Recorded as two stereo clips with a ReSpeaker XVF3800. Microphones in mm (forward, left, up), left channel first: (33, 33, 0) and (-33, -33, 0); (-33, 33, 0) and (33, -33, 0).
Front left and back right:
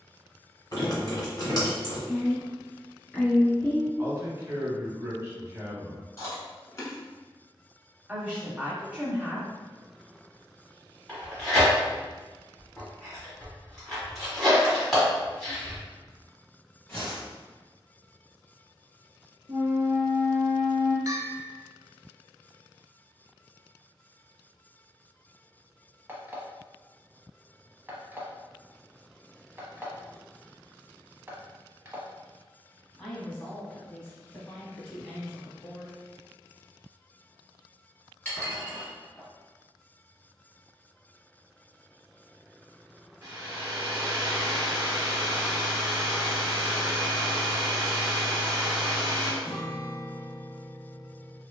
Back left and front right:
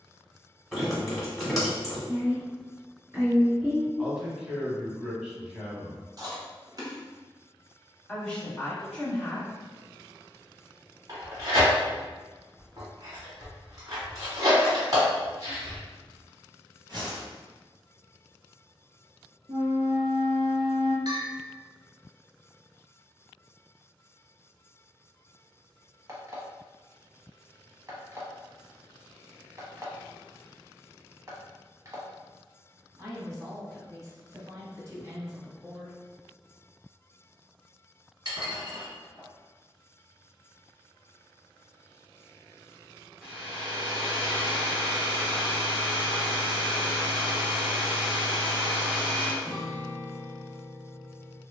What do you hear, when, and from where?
0.7 s dripping: 45° left, 1.2 m
2.1 s a woman speaking: 35° right, 1.4 m
4.0 s a man speaking: 120° right, 1.1 m
6.2 s chewing: 10° right, 1.2 m
8.1 s a woman speaking: 160° right, 0.9 m
11.1 s tearing paper: 40° right, 1.5 m
16.9 s a whoosh: 25° right, 1.9 m
19.5 s a flute: 85° right, 0.8 m
21.1 s a bell: 85° right, 0.5 m
26.1 s an alarm clock: 80° right, 0.8 m
33.0 s a woman speaking: 30° right, 1.3 m
38.2 s dishes clattering: 25° right, 1.7 m
43.2 s a hair dryer: 130° right, 1.4 m
49.4 s a guitar: 5° left, 0.8 m